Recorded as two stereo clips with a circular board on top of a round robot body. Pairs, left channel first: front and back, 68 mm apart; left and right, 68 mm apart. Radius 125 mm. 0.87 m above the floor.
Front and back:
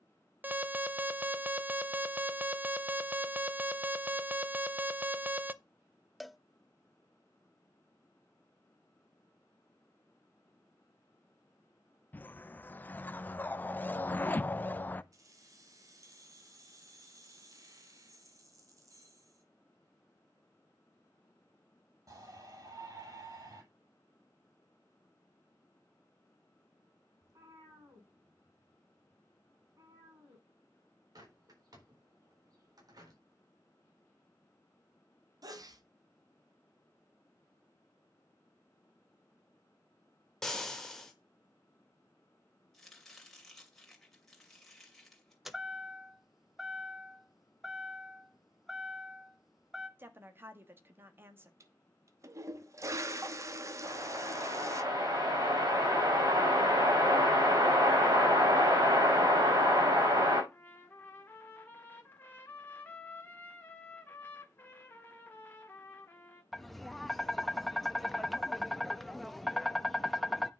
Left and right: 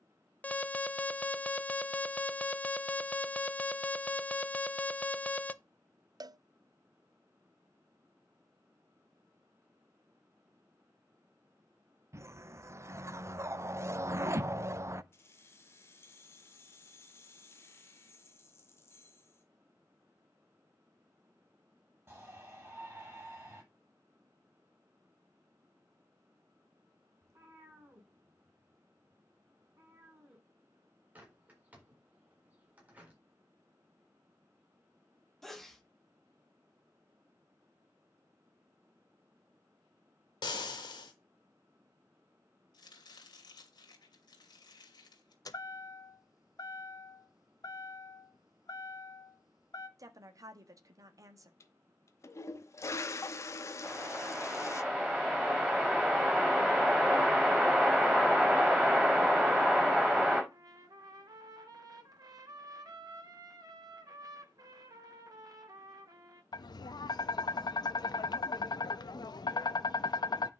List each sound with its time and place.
0.4 s an alarm: 140° left, 0.8 m
6.2 s a cowbell: 90° right, 0.5 m
12.1 s a whoosh: 55° right, 0.8 m
15.1 s keys jangling: 145° left, 2.0 m
22.1 s a shout: 150° right, 7.5 m
27.2 s a cat meowing: 140° right, 6 m
31.1 s a bird: 160° right, 4 m
35.4 s a sneeze: 175° left, 2 m
40.4 s frying: 85° left, 0.7 m
42.7 s chopping: 85° left, 2.5 m
45.5 s a chime: 95° left, 1.1 m
50.0 s a woman speaking: 125° right, 1.7 m
51.6 s a toilet flushing: 135° left, 1.0 m
53.8 s a whoosh: 165° right, 6 m
60.5 s a trumpet: 60° right, 1.8 m
66.5 s tapping: 90° left, 0.8 m